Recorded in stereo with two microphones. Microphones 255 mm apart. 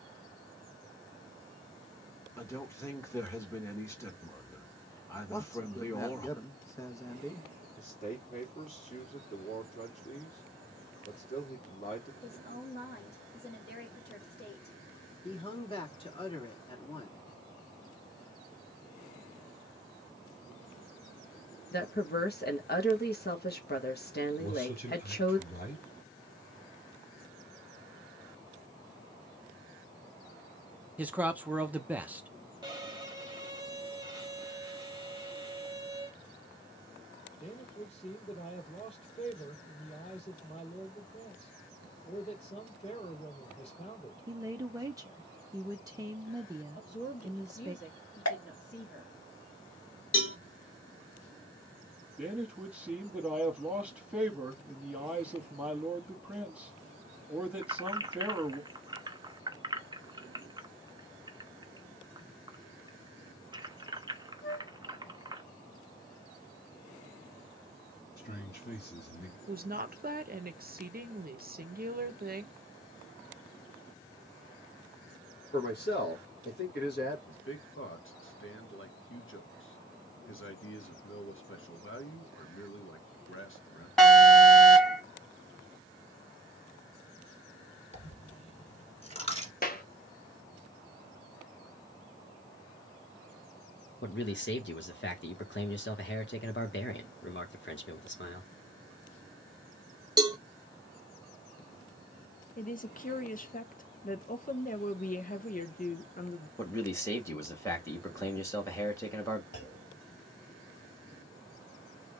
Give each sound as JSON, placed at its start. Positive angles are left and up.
{"t": 2.4, "sound": "a man speaking", "side_deg": 10, "distance_m": 1.3}
{"t": 5.3, "sound": "a man speaking", "side_deg": 10, "distance_m": 0.7}
{"t": 7.8, "sound": "a man speaking", "side_deg": 35, "distance_m": 1.7}
{"t": 12.2, "sound": "a woman speaking", "side_deg": 40, "distance_m": 2.0}
{"t": 15.2, "sound": "a man speaking", "side_deg": 20, "distance_m": 1.6}
{"t": 21.7, "sound": "a woman speaking", "side_deg": 40, "distance_m": 1.0}
{"t": 24.4, "sound": "a man speaking", "side_deg": 40, "distance_m": 2.0}
{"t": 31.0, "sound": "a man speaking", "side_deg": -5, "distance_m": 0.7}
{"t": 32.6, "sound": "a violin", "side_deg": -15, "distance_m": 0.9}
{"t": 37.4, "sound": "a man speaking", "side_deg": 30, "distance_m": 1.7}
{"t": 44.3, "sound": "a woman speaking", "side_deg": -15, "distance_m": 0.5}
{"t": 46.8, "sound": "a woman speaking", "side_deg": 45, "distance_m": 1.8}
{"t": 48.2, "sound": "a pop", "side_deg": 80, "distance_m": 1.1}
{"t": 50.1, "sound": "a cowbell", "side_deg": 50, "distance_m": 1.5}
{"t": 52.2, "sound": "a man speaking", "side_deg": -5, "distance_m": 1.6}
{"t": 57.6, "sound": "keys jangling", "side_deg": -15, "distance_m": 0.6}
{"t": 64.4, "sound": "a flute", "side_deg": 50, "distance_m": 1.0}
{"t": 68.2, "sound": "a man speaking", "side_deg": 40, "distance_m": 2.0}
{"t": 69.5, "sound": "a woman speaking", "side_deg": -35, "distance_m": 0.7}
{"t": 75.5, "sound": "a man speaking", "side_deg": 40, "distance_m": 1.6}
{"t": 77.3, "sound": "a man speaking", "side_deg": 50, "distance_m": 1.1}
{"t": 84.0, "sound": "an alarm", "side_deg": 0, "distance_m": 2.5}
{"t": 87.9, "sound": "a dropped coin", "side_deg": 25, "distance_m": 1.5}
{"t": 89.6, "sound": "a clap", "side_deg": 35, "distance_m": 0.7}
{"t": 94.0, "sound": "a man speaking", "side_deg": 45, "distance_m": 1.1}
{"t": 100.2, "sound": "a cowbell", "side_deg": -15, "distance_m": 0.8}
{"t": 102.6, "sound": "a woman speaking", "side_deg": 35, "distance_m": 0.5}
{"t": 106.6, "sound": "a man speaking", "side_deg": 10, "distance_m": 1.6}
{"t": 109.5, "sound": "a clunk", "side_deg": 45, "distance_m": 1.8}